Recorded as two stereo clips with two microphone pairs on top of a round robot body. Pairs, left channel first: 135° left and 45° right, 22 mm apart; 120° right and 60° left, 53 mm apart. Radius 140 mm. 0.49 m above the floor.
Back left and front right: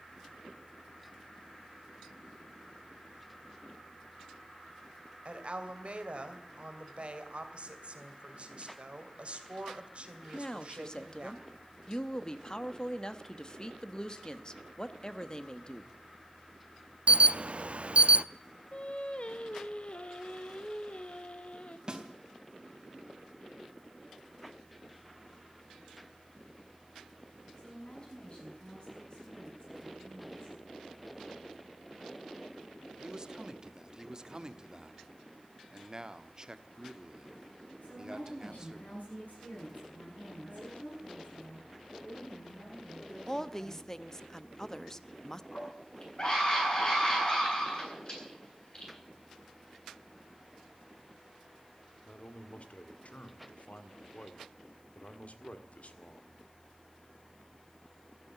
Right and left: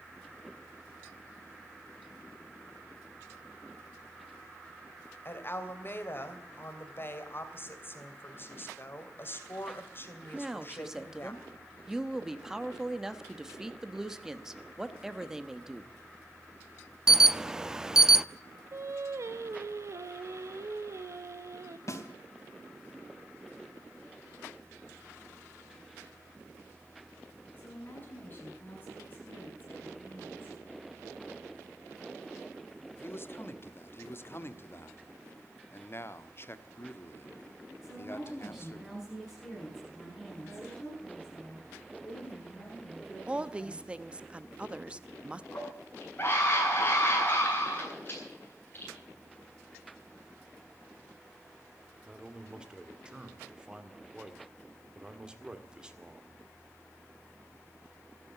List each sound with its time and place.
5.2 s a woman speaking: 75° right, 2.5 m
10.3 s a woman speaking: 140° left, 1.3 m
17.1 s an alarm: 20° right, 0.5 m
18.7 s singing: 95° left, 0.5 m
21.9 s a snare drum: 100° right, 3.5 m
27.6 s a woman speaking: 175° right, 8.5 m
33.0 s a man speaking: 95° right, 1.2 m
37.8 s a woman speaking: 150° left, 9 m
40.4 s a woman speaking: 170° left, 9.5 m
43.3 s a woman speaking: 110° left, 0.9 m
45.5 s a scream: 170° right, 8.5 m
52.0 s a man speaking: 135° left, 2 m